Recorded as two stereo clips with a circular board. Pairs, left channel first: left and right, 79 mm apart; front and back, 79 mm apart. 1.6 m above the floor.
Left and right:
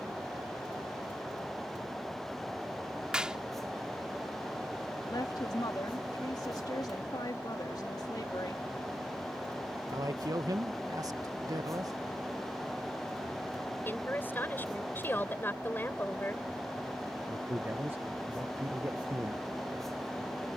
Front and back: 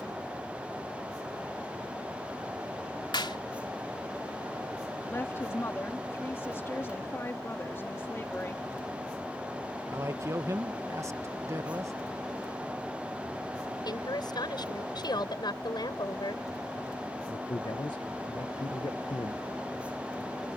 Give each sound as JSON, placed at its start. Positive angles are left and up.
{"t": 3.1, "sound": "a clap", "azimuth_deg": -10}
{"t": 5.1, "sound": "a woman speaking", "azimuth_deg": 60}
{"t": 9.9, "sound": "a man speaking", "azimuth_deg": -130}
{"t": 13.8, "sound": "a woman speaking", "azimuth_deg": 25}
{"t": 17.3, "sound": "a man speaking", "azimuth_deg": -30}